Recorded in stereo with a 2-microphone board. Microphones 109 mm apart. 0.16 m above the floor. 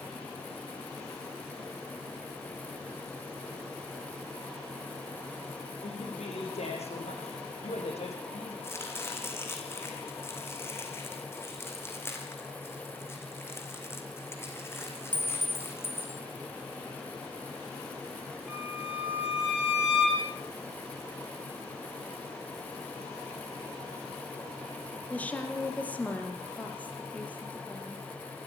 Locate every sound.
5.8 s a man speaking: 80° left, 7 m
8.6 s chopping: 20° left (ahead or behind), 3 m
15.1 s a clink: 50° right (ahead or behind), 1.7 m
18.5 s a violin: 10° right (ahead or behind), 6.5 m
25.1 s a woman speaking: 15° left (ahead or behind), 3.5 m